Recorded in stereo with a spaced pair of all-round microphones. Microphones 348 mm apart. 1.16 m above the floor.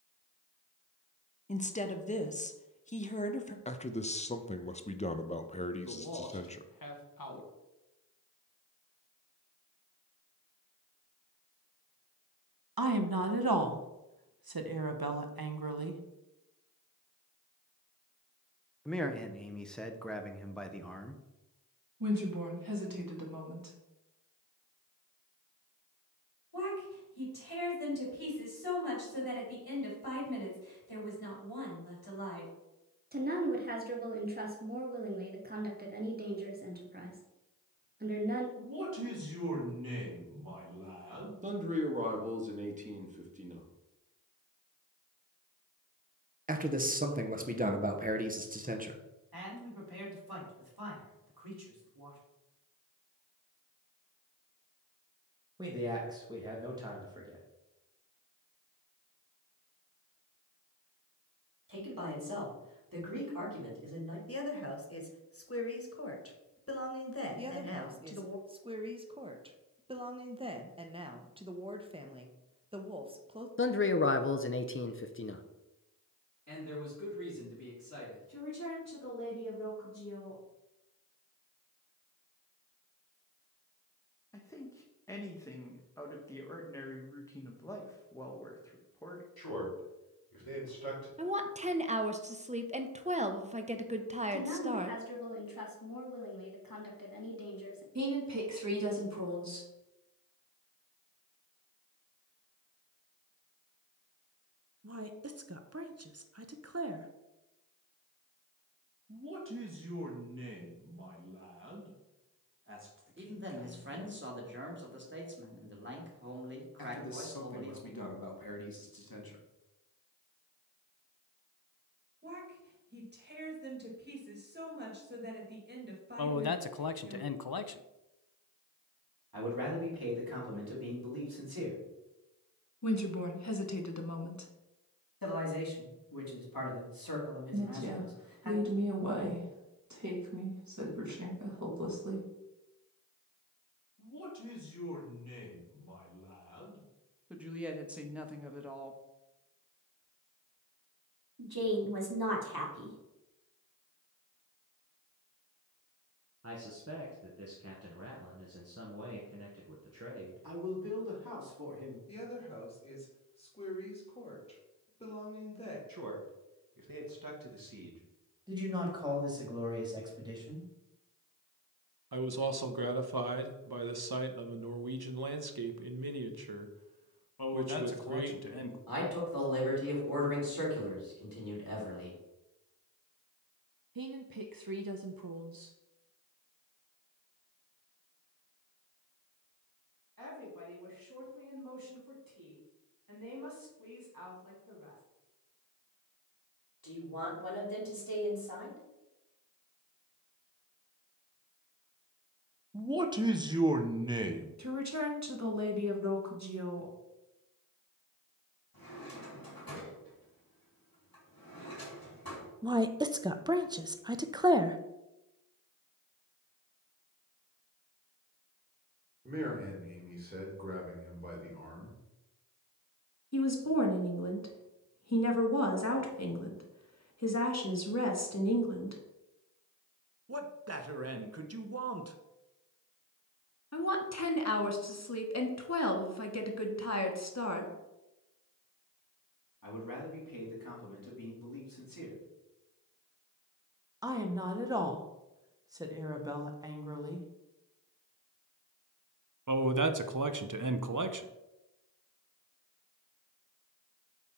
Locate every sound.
1.5 s a woman speaking: 20° left (ahead or behind), 0.7 m
3.6 s a man speaking: 20° left (ahead or behind), 0.6 m
5.8 s a man speaking: 65° left (ahead or behind), 1.2 m
12.8 s a woman speaking: 75° right (ahead or behind), 0.8 m
18.9 s a man speaking: centre (ahead or behind), 0.7 m
22.0 s a woman speaking: 65° right (ahead or behind), 1.9 m
26.5 s a woman speaking: 80° left, 3.5 m
33.1 s a woman speaking: 25° right (ahead or behind), 1.0 m
38.6 s a man speaking: 75° right (ahead or behind), 3.5 m
41.4 s a man speaking: 20° right (ahead or behind), 1.2 m
46.5 s a man speaking: 25° right (ahead or behind), 0.9 m
49.3 s a man speaking: 85° right, 2.5 m
55.6 s a man speaking: 10° right (ahead or behind), 1.5 m
61.7 s a man speaking: 60° right (ahead or behind), 2.5 m
64.3 s a woman speaking: 40° left (ahead or behind), 1.3 m
67.4 s a woman speaking: 15° right (ahead or behind), 0.9 m
73.6 s a man speaking: 35° left (ahead or behind), 0.5 m
76.5 s a man speaking: 50° left (ahead or behind), 3.5 m
78.3 s a woman speaking: 45° left (ahead or behind), 2 m
84.3 s a man speaking: 10° left (ahead or behind), 1.0 m
89.4 s a man speaking: 75° left (ahead or behind), 3 m
91.2 s a woman speaking: 20° right (ahead or behind), 0.7 m
94.3 s a woman speaking: 65° left (ahead or behind), 2 m
98.0 s a woman speaking: 45° right (ahead or behind), 2.5 m
104.8 s a woman speaking: 40° right (ahead or behind), 0.7 m
109.1 s a man speaking: 35° right (ahead or behind), 1.3 m
113.2 s a man speaking: 30° right (ahead or behind), 1.7 m
116.8 s a man speaking: 70° left (ahead or behind), 1.6 m
122.2 s a woman speaking: 30° right (ahead or behind), 1.9 m
126.2 s a man speaking: 75° left (ahead or behind), 0.6 m
129.3 s a man speaking: 80° right, 3 m
132.8 s a woman speaking: 50° left (ahead or behind), 1.0 m
135.2 s a man speaking: 70° left (ahead or behind), 2 m
137.5 s a woman speaking: 50° right (ahead or behind), 1.7 m
144.0 s a man speaking: 50° left (ahead or behind), 3 m
147.3 s a woman speaking: 5° right (ahead or behind), 1.0 m
151.4 s a woman speaking: 75° right (ahead or behind), 1.9 m
156.4 s a man speaking: 40° right (ahead or behind), 1.0 m
160.4 s a man speaking: 80° right, 3 m
162.1 s a woman speaking: 15° left (ahead or behind), 2.5 m
165.9 s a man speaking: 65° right (ahead or behind), 1.7 m
168.5 s a man speaking: 10° right (ahead or behind), 1.9 m
172.1 s a man speaking: 85° right, 0.8 m
177.4 s a man speaking: 85° left, 1.0 m
178.9 s a man speaking: 65° left (ahead or behind), 3.5 m
183.9 s a woman speaking: 70° right (ahead or behind), 0.6 m
190.2 s a woman speaking: 70° right (ahead or behind), 2.5 m
196.8 s a woman speaking: 70° left (ahead or behind), 3 m
202.7 s a man speaking: 10° right (ahead or behind), 0.7 m
204.6 s a woman speaking: 50° right (ahead or behind), 1.5 m
208.7 s a drawer: 65° left (ahead or behind), 3.5 m
212.6 s a woman speaking: 10° right (ahead or behind), 0.5 m
219.2 s a man speaking: 25° right (ahead or behind), 1.8 m
223.3 s a woman speaking: 45° left (ahead or behind), 1.3 m
230.3 s a man speaking: 40° right (ahead or behind), 0.7 m
233.7 s a woman speaking: 45° left (ahead or behind), 1.1 m
239.6 s a man speaking: 65° left (ahead or behind), 2.5 m
244.0 s a woman speaking: 10° right (ahead or behind), 1.0 m
249.5 s a man speaking: 55° right (ahead or behind), 0.6 m